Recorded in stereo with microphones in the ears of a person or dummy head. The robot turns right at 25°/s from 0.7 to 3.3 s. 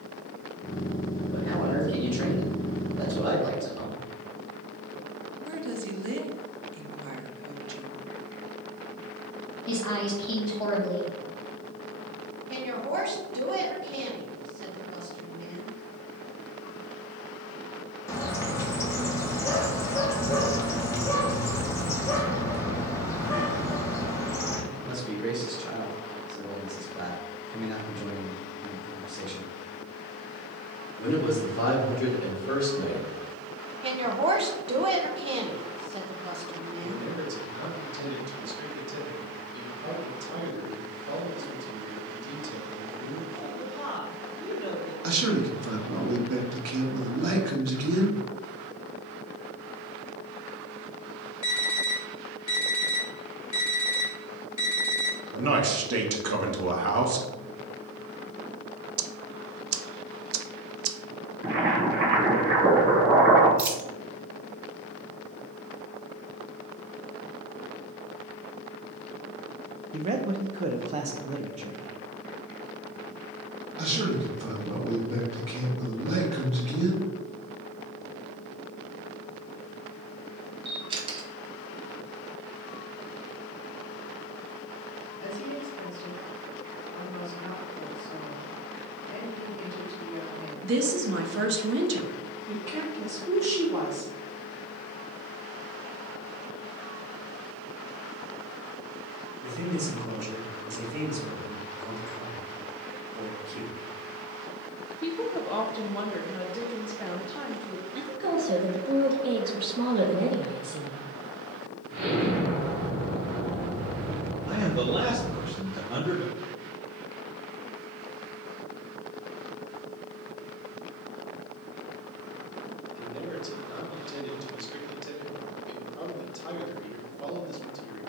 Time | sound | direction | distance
1.3 | a man speaking | 145° left | 1.3 m
5.5 | a woman speaking | 65° right (ahead or behind) | 0.8 m
9.7 | a woman speaking | 20° left (ahead or behind) | 1.4 m
12.5 | a woman speaking | 55° right (ahead or behind) | 1.7 m
18.1 | a bird | 15° left (ahead or behind) | 0.8 m
24.7 | a man speaking | centre (ahead or behind) | 0.7 m
31.0 | a man speaking | 45° left (ahead or behind) | 1.2 m
33.8 | a woman speaking | 25° right (ahead or behind) | 0.6 m
36.8 | a man speaking | 60° right (ahead or behind) | 1.2 m
43.3 | a woman speaking | 20° left (ahead or behind) | 1.0 m
45.0 | a man speaking | 90° right | 1.0 m
51.4 | an alarm | 35° left (ahead or behind) | 1.6 m
55.3 | a man speaking | 70° right (ahead or behind) | 0.7 m
59.0 | ticking | 85° right | 0.5 m
61.4 | boiling | 60° right (ahead or behind) | 1.9 m
63.6 | a dropped coin | 10° right (ahead or behind) | 0.7 m
69.9 | a man speaking | 35° right (ahead or behind) | 0.6 m
73.8 | a man speaking | 30° right (ahead or behind) | 1.3 m
80.7 | a camera shutter | 25° right (ahead or behind) | 0.6 m
85.2 | a woman speaking | 40° left (ahead or behind) | 1.2 m
90.6 | a woman speaking | 55° right (ahead or behind) | 0.6 m
92.5 | a woman speaking | 20° right (ahead or behind) | 1.4 m
99.4 | a man speaking | 55° right (ahead or behind) | 2 m
105.0 | a woman speaking | 10° left (ahead or behind) | 0.6 m
108.0 | a woman speaking | 50° right (ahead or behind) | 0.5 m
111.9 | an explosion | 30° right (ahead or behind) | 2.0 m
114.5 | a man speaking | 15° right (ahead or behind) | 0.8 m
123.0 | a man speaking | centre (ahead or behind) | 0.9 m